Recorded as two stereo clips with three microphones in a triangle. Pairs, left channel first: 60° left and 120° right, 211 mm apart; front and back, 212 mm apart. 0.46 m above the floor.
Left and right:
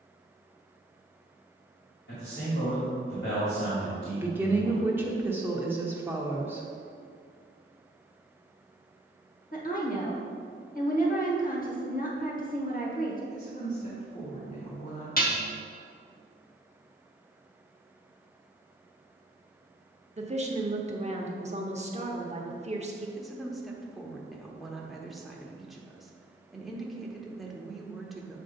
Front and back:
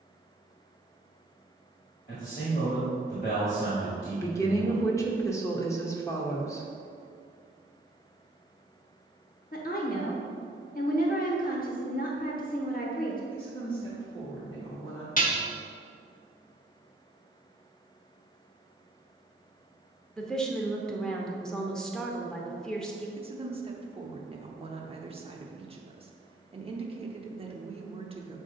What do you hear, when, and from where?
2.1 s a man speaking: 50° left, 2 m
4.1 s a woman speaking: 55° right, 0.8 m
9.5 s a woman speaking: 30° left, 0.9 m
13.3 s a woman speaking: 50° left, 1.3 m
15.2 s dishes clattering: 35° left, 0.8 m
20.2 s a woman speaking: 85° right, 0.8 m
23.2 s a woman speaking: 150° left, 0.8 m